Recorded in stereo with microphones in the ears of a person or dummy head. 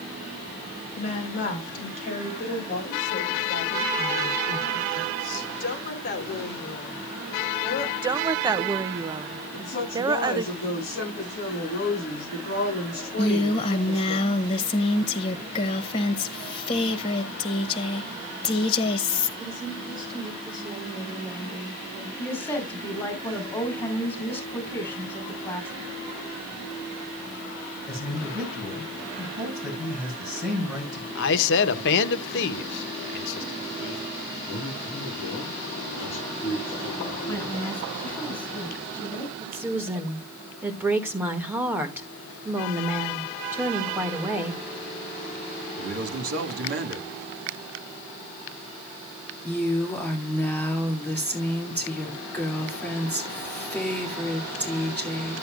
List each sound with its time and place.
1.0 s a woman speaking: 45° left (ahead or behind), 5 m; by 5.5 s 70° left (ahead or behind), 7 m
5.6 s a woman speaking: 50° left (ahead or behind), 3.5 m
8.0 s a woman speaking: 15° right (ahead or behind), 0.5 m
9.5 s a woman speaking: 50° left (ahead or behind), 9 m
13.2 s a woman speaking: 30° left (ahead or behind), 1.0 m
19.4 s a woman speaking: 15° right (ahead or behind), 4.5 m
22.2 s a woman speaking: 20° left (ahead or behind), 8 m
27.9 s a man speaking: 5° left (ahead or behind), 7 m
31.1 s a man speaking: 65° left (ahead or behind), 1.0 m
34.5 s a man speaking: 45° left (ahead or behind), 8.5 m
37.3 s a woman speaking: 20° left (ahead or behind), 8 m
39.4 s a woman speaking: 5° right (ahead or behind), 2 m
45.8 s a man speaking: 55° right (ahead or behind), 1.8 m
49.5 s a woman speaking: 15° left (ahead or behind), 2.5 m